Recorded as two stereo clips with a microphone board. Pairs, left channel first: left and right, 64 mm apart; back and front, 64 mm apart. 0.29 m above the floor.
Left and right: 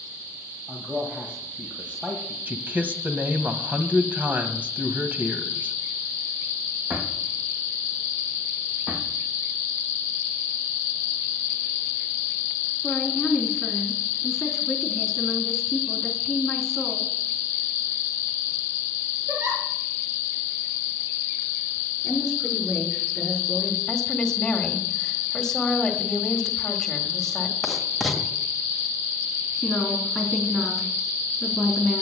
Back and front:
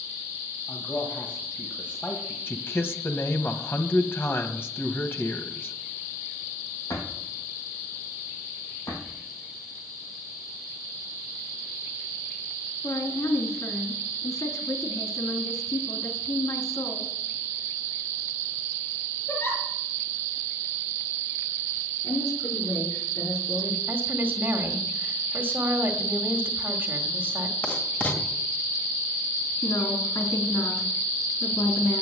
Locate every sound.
0.7 s a man speaking: 145° right, 1.8 m
2.5 s a man speaking: 140° right, 1.4 m
6.9 s a drawer: 160° right, 4 m
12.8 s a woman speaking: 175° right, 3 m
19.3 s a giggle: 140° right, 5 m
22.0 s a woman speaking: 175° right, 5.5 m
23.9 s a woman speaking: 15° left, 1.7 m
27.6 s writing: straight behind, 1.5 m
29.6 s a woman speaking: 175° right, 3 m